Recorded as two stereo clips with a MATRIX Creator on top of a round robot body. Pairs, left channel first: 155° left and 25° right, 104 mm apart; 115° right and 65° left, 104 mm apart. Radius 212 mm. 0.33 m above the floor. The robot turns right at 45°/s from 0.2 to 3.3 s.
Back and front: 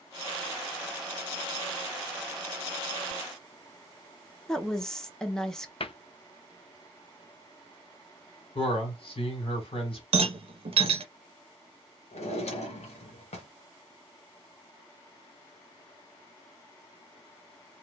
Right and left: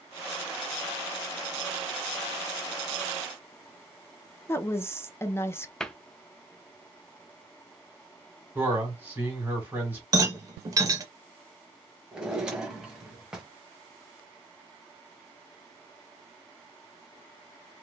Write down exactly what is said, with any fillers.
That was a nice... Cora, seeing her friend's...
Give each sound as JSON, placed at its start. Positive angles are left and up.
{"t": 4.5, "sound": "a woman speaking", "azimuth_deg": -125, "distance_m": 0.8}
{"t": 5.8, "sound": "a cupboard door", "azimuth_deg": 165, "distance_m": 0.7}
{"t": 8.6, "sound": "a man speaking", "azimuth_deg": 135, "distance_m": 2.5}
{"t": 10.1, "sound": "a rattle", "azimuth_deg": 10, "distance_m": 0.5}
{"t": 12.1, "sound": "a drawer", "azimuth_deg": 150, "distance_m": 1.1}